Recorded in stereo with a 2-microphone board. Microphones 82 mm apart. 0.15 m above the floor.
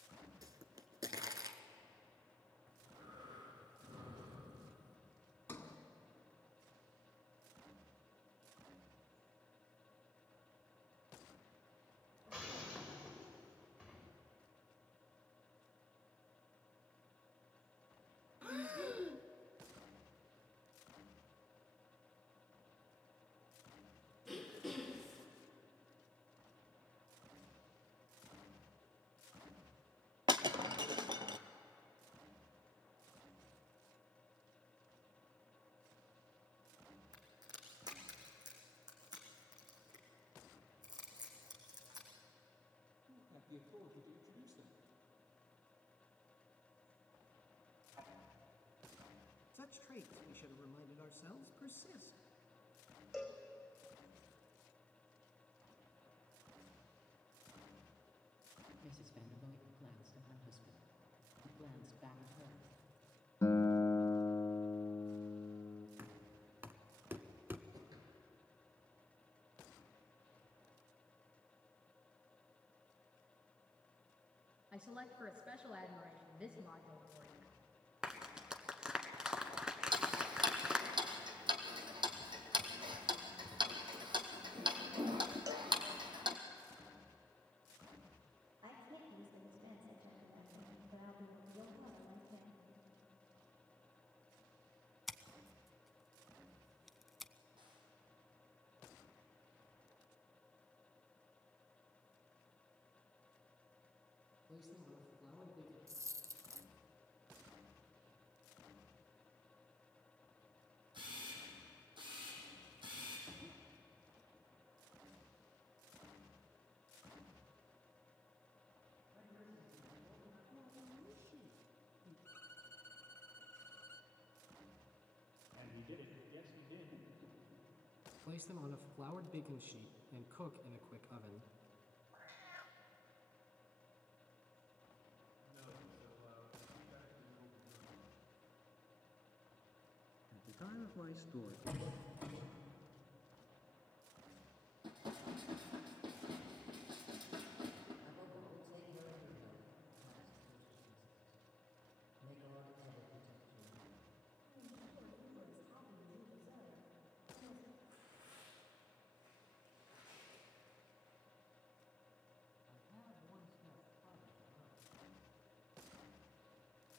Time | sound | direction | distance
0.4 | a pop | 50° right (ahead or behind) | 1.1 m
2.7 | breathing | 60° right (ahead or behind) | 3 m
5.5 | a sliding door | 25° left (ahead or behind) | 1.9 m
12.2 | breaking glass | 15° right (ahead or behind) | 7 m
18.4 | breathing | 15° right (ahead or behind) | 0.5 m
24.2 | throat clearing | centre (ahead or behind) | 3 m
30.3 | breaking glass | 70° right (ahead or behind) | 0.8 m
37.1 | a crack | 55° right (ahead or behind) | 3.5 m
43.1 | a man speaking | 50° right (ahead or behind) | 4 m
47.9 | ticking | 40° right (ahead or behind) | 4.5 m
49.5 | a man speaking | 30° left (ahead or behind) | 1.3 m
53.1 | a cowbell | 5° right (ahead or behind) | 4 m
58.8 | a woman speaking | 10° right (ahead or behind) | 3.5 m
63.4 | a guitar | 35° left (ahead or behind) | 1.3 m
66.0 | knocking | 25° right (ahead or behind) | 1.0 m
67.7 | a whoosh | 50° right (ahead or behind) | 2.5 m
74.7 | a woman speaking | 10° right (ahead or behind) | 2.0 m
78.0 | a clap | 10° right (ahead or behind) | 1.5 m
79.9 | ticking | 75° right (ahead or behind) | 1.8 m
85.5 | a cowbell | 45° right (ahead or behind) | 0.6 m
88.6 | a woman speaking | 70° right (ahead or behind) | 9.5 m
95.1 | scissors | centre (ahead or behind) | 0.7 m
97.5 | a crack | 80° right | 4.5 m
104.5 | a man speaking | 5° right (ahead or behind) | 6.5 m
105.9 | a dropped coin | 40° right (ahead or behind) | 0.6 m
110.9 | a camera shutter | 80° right | 7 m
113.3 | a thud | 55° right (ahead or behind) | 8.5 m
119.1 | a man speaking | 30° right (ahead or behind) | 8 m
120.5 | a woman speaking | 30° right (ahead or behind) | 1.9 m
122.2 | a violin | 30° left (ahead or behind) | 0.7 m
125.5 | a man speaking | 65° right (ahead or behind) | 5 m
126.9 | knocking | 30° right (ahead or behind) | 6 m
128.3 | a man speaking | 25° right (ahead or behind) | 1.2 m
132.1 | a cat meowing | 25° right (ahead or behind) | 1.7 m
135.4 | a man speaking | 75° right (ahead or behind) | 7 m
140.3 | a man speaking | 40° left (ahead or behind) | 1.3 m
141.7 | a door slam | 20° right (ahead or behind) | 5 m
144.8 | dishes clattering | 75° right (ahead or behind) | 3.5 m
148.0 | a man speaking | 45° right (ahead or behind) | 6.5 m
154.4 | a woman speaking | 60° right (ahead or behind) | 10 m
157.8 | tearing paper | 60° right (ahead or behind) | 7.5 m
162.7 | a man speaking | 5° right (ahead or behind) | 5 m